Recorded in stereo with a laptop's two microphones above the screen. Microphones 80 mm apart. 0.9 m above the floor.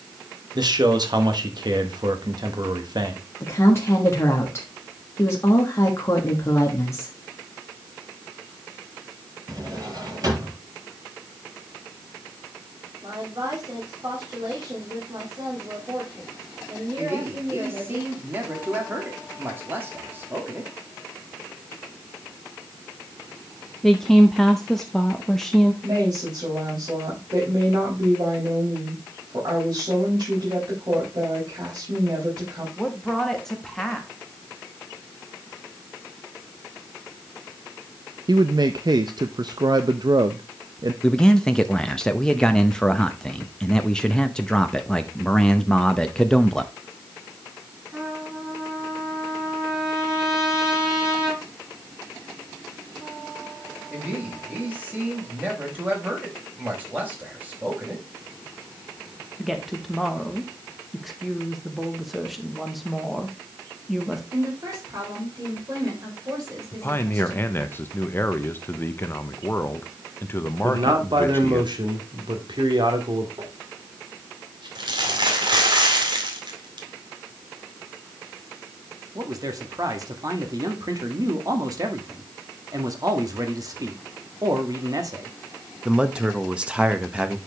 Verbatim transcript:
This shows how much he cared for contemporary fame. The Count handed her out. He was all high courtly politeness. My advice and expostulations with my sons were fortunate, and year Indeed, after year he they seemed never to have heard it, much less have spoken it. They came past the spot where she and... Nay, said Sir Lancelot, it may not be by no means, for I was so entreated at the court that I cast me never to come. What brought it to pass? He would make haste to prescribe a drug. We began to think at last that we had got in for a hot thing, and that we should have to drop it like Moran's mob at Cadombla. Indeed, he seemed never to have heard it, much less to have spoken it. Forget to tomorrow. Excuse the bold assertion once more. You must... In the first problem, the employment of forces is... Pioneer annexes new areas to the economic world, and to the market... But not by their motion, but periodical... What was their surprise to find that the young printer knew almost everything, and was always ready to speak, or read an essay. The mud turtle was tired of having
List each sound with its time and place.
0.6 s a man speaking: 60° right (ahead or behind), 1.3 m
3.4 s a woman speaking: 35° left (ahead or behind), 1.3 m
9.5 s a drawer: 50° right (ahead or behind), 6.5 m
13.0 s a woman speaking: 50° right (ahead or behind), 3 m
17.0 s a man speaking: 25° right (ahead or behind), 1.9 m
23.8 s a woman speaking: 5° left (ahead or behind), 0.5 m
25.8 s a woman speaking: 55° right (ahead or behind), 4.5 m
32.8 s a woman speaking: 5° left (ahead or behind), 1.2 m
38.3 s a man speaking: 60° right (ahead or behind), 0.5 m
41.0 s a man speaking: 10° left (ahead or behind), 0.7 m
47.9 s a trumpet: 10° right (ahead or behind), 5 m
53.9 s a man speaking: 20° right (ahead or behind), 4 m
59.4 s a woman speaking: centre (ahead or behind), 1.1 m
64.3 s a woman speaking: 40° right (ahead or behind), 4.5 m
66.7 s a man speaking: 30° left (ahead or behind), 0.8 m
70.6 s a man speaking: 70° right (ahead or behind), 1.9 m
73.4 s crumpling: 70° right (ahead or behind), 2.0 m
79.2 s a man speaking: 50° right (ahead or behind), 1.9 m
85.8 s a man speaking: 15° right (ahead or behind), 1.1 m